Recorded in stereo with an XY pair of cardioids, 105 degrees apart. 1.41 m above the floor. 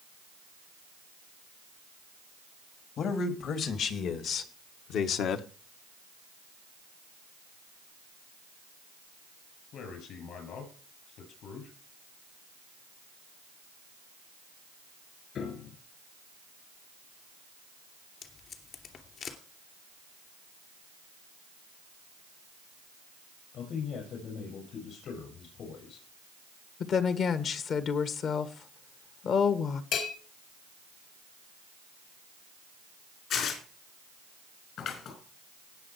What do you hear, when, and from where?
3.0 s a man speaking: 70° left, 3 m; by 5.5 s 75° left, 1.2 m
9.7 s a man speaking: 70° left, 8 m
15.3 s a piano: 65° left, 4.5 m
18.2 s tape being pulled: 55° left, 2.5 m
23.5 s a man speaking: 70° left, 7 m
26.8 s a woman speaking: 65° left, 1.5 m
29.9 s a bell: 65° left, 5 m
33.3 s tearing paper: 70° left, 4.5 m
34.8 s scissors: 70° left, 5 m